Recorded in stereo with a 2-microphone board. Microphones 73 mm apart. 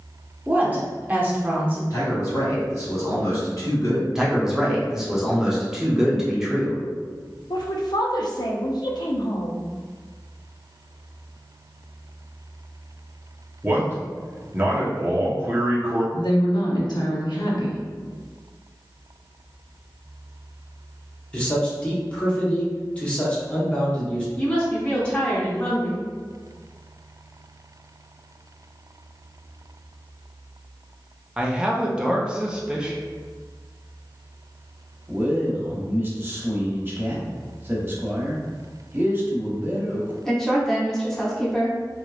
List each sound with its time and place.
0.5 s a woman speaking: 25° right (ahead or behind), 0.9 m
1.9 s a man speaking: 50° left (ahead or behind), 1.7 m
4.2 s a man speaking: 5° right (ahead or behind), 0.7 m
7.5 s a woman speaking: 65° left (ahead or behind), 0.6 m
13.6 s a man speaking: 30° right (ahead or behind), 1.0 m
16.1 s a woman speaking: 70° left (ahead or behind), 1.0 m
21.3 s a man speaking: 15° left (ahead or behind), 1.2 m
24.4 s a woman speaking: 15° left (ahead or behind), 0.8 m
31.4 s a man speaking: 10° right (ahead or behind), 0.6 m
35.1 s a man speaking: 30° right (ahead or behind), 0.9 m
40.2 s a woman speaking: 5° left (ahead or behind), 1.1 m